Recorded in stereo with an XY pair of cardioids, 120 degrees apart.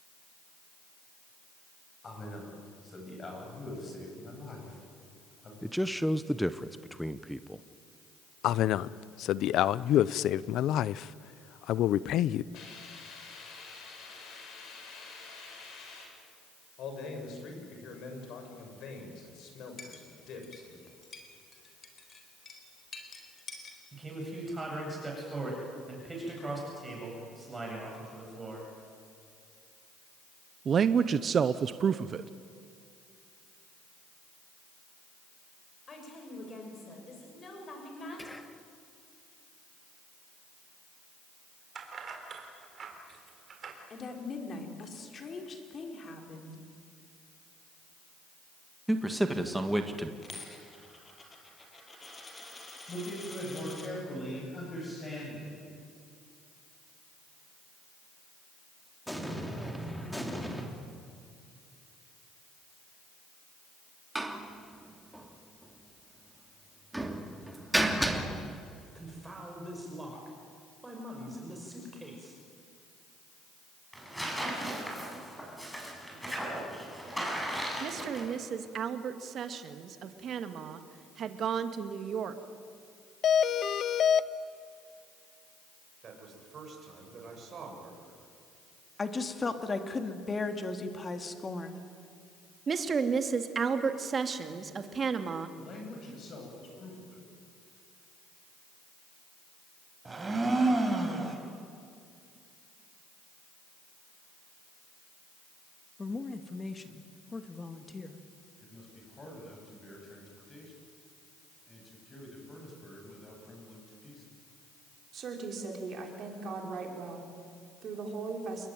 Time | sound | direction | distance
2.0 | a man speaking | 30° left | 9.5 m
5.6 | a man speaking | straight ahead | 0.9 m
8.4 | a man speaking | 65° left | 0.7 m
12.5 | a hiss | 70° left | 7 m
16.8 | a man speaking | 65° left | 7 m
19.8 | a clink | 35° left | 4 m
23.9 | a man speaking | 20° right | 8 m
30.6 | a man speaking | 40° right | 0.9 m
35.9 | a woman speaking | 35° left | 7 m
38.2 | whispering | 10° left | 2 m
41.8 | keys jangling | 40° right | 4.5 m
43.9 | a woman speaking | 35° left | 5 m
48.9 | a man speaking | 5° right | 2.0 m
50.2 | a dropped coin | 25° left | 5 m
52.9 | a man speaking | 30° left | 8.5 m
59.1 | an explosion | 5° left | 3.5 m
64.2 | a door slam | 5° right | 2.5 m
69.0 | a man speaking | 15° right | 5.5 m
73.9 | tearing paper | straight ahead | 8 m
77.8 | a woman speaking | 55° right | 2 m
83.2 | a doorbell | 50° left | 0.8 m
86.0 | a man speaking | 45° right | 8 m
89.0 | a woman speaking | 25° left | 2.5 m
92.7 | a woman speaking | 35° right | 2.5 m
95.6 | a man speaking | 50° left | 9 m
100.0 | a blender | 20° right | 4.5 m
106.0 | a man speaking | 20° left | 1.9 m
108.6 | a man speaking | 25° left | 9 m
115.1 | a woman speaking | 50° right | 5.5 m